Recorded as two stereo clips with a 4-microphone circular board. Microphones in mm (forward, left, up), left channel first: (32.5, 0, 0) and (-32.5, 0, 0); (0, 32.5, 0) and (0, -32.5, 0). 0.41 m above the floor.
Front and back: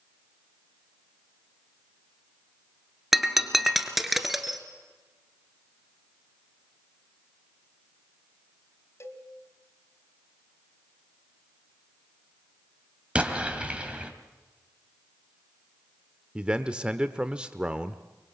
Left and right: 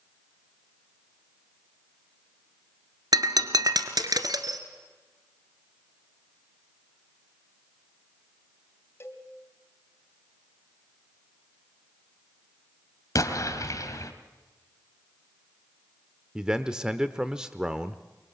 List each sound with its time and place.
3.1 s breaking glass: 95° right, 1.6 m
9.0 s a cowbell: 40° left, 3 m
13.2 s an explosion: 110° left, 2.5 m
16.4 s a man speaking: 145° right, 0.9 m